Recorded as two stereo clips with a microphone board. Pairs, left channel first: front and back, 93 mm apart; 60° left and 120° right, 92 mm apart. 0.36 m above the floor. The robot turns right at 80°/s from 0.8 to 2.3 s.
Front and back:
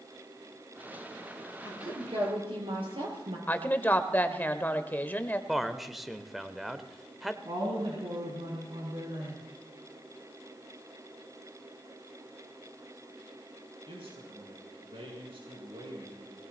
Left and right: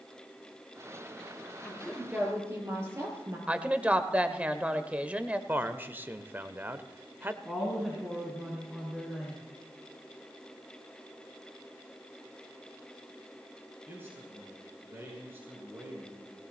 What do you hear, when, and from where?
1.6 s a woman speaking: 130° left, 6.5 m; by 3.4 s straight behind, 6.5 m
3.5 s a woman speaking: 55° right, 1.0 m
5.5 s a man speaking: 95° right, 0.9 m
7.5 s a woman speaking: 160° left, 4 m
13.9 s a man speaking: 175° left, 5 m